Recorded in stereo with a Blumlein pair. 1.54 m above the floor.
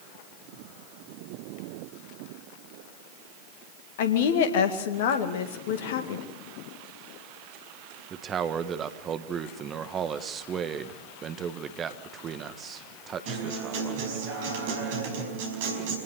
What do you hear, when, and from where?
4.0 s a woman speaking: 55° left, 2 m
8.1 s a man speaking: 25° right, 1.4 m
13.2 s a guitar: 50° right, 4.5 m